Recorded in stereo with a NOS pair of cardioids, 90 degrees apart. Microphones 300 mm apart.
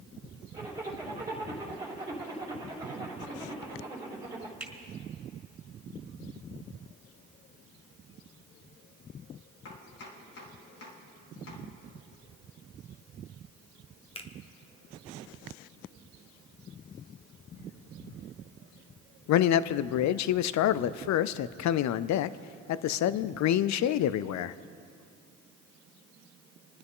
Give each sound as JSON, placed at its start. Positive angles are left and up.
{"t": 0.5, "sound": "a zipper", "azimuth_deg": -10, "distance_m": 3.0}
{"t": 4.6, "sound": "a finger snap", "azimuth_deg": -5, "distance_m": 4.5}
{"t": 9.7, "sound": "chopping", "azimuth_deg": 55, "distance_m": 3.5}
{"t": 14.2, "sound": "a finger snap", "azimuth_deg": 20, "distance_m": 1.1}
{"t": 19.3, "sound": "a man speaking", "azimuth_deg": 65, "distance_m": 0.5}